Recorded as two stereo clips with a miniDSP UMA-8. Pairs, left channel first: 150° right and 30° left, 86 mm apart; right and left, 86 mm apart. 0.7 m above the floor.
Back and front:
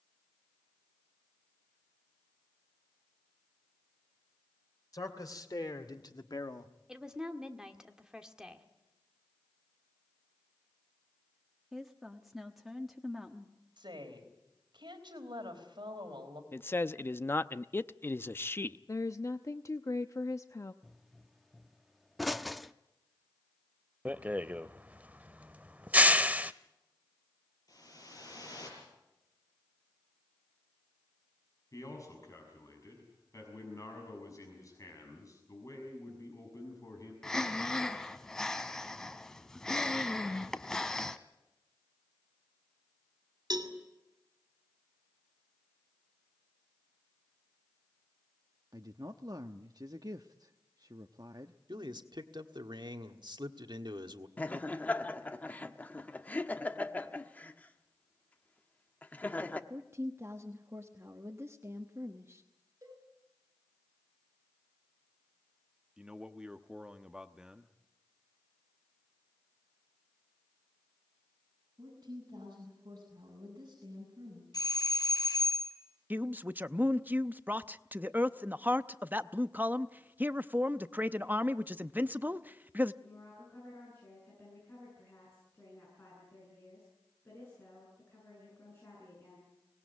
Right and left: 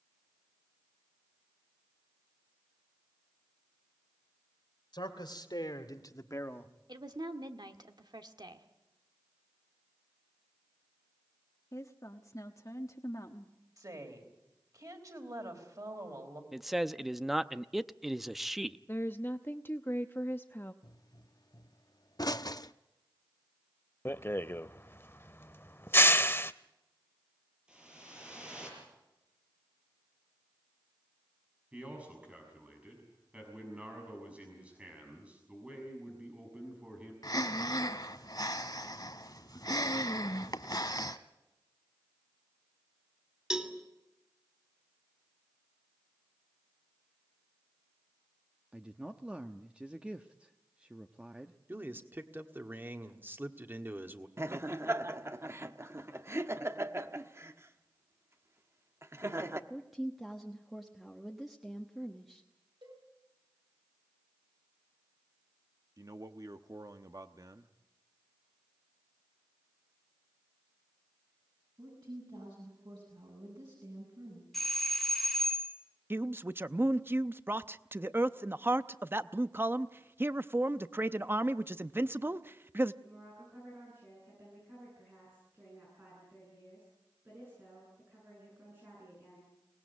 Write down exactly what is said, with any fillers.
Zarka stared into the barrel. It was now midnight of the first day. His thoughts now turned to the mountain. Say, can't you let a fellow alone? It says it is not an it, it is a she. There is nothing too great for his power. Okay, go. He also calculated that when Narva was in his hands, the way would be open for him. I did not learn. It is a gift, she replied. Julius picked up the ring and slipped it into his waist. fourteen thousand horsepower would this dam furnish? You know what we were quarreling about then? fourteen thousand horsepower would this dam furnish? Cubes, which are moon cubes brought to the earth in the heart of that blue column, here reformed to create an army which is invincible, because the Morocco-covered armchairs have been recovered, perhaps, during that five and thirty years. But if so, the covering has grown shabby again.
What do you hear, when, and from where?
4.9 s a man speaking: 110° right, 3 m; by 6.7 s 155° right, 1.1 m
6.9 s a woman speaking: 110° left, 1.6 m
11.7 s a woman speaking: 55° right, 1.2 m
13.8 s a woman speaking: 45° left, 4 m
16.5 s a man speaking: 175° left, 0.6 m
18.9 s a woman speaking: 140° right, 0.7 m
20.8 s a pop: 60° right, 0.6 m
24.1 s a rattle: 35° right, 0.6 m
27.7 s a whoosh: 170° left, 7 m
31.7 s a man speaking: 165° left, 6 m
37.2 s breathing: 65° right, 0.9 m
43.5 s a cowbell: 10° left, 2.5 m
48.7 s a woman speaking: 15° left, 0.7 m
51.7 s a man speaking: 25° left, 1.5 m
54.4 s laughter: 140° left, 1.2 m
59.7 s a woman speaking: straight ahead, 1.2 m
62.8 s a cowbell: 80° left, 7 m
66.0 s a man speaking: 105° left, 0.9 m
71.8 s a woman speaking: 70° left, 7 m
74.5 s a doorbell: straight behind, 2 m
76.1 s a man speaking: 70° left, 0.5 m
83.0 s a woman speaking: 150° left, 8.5 m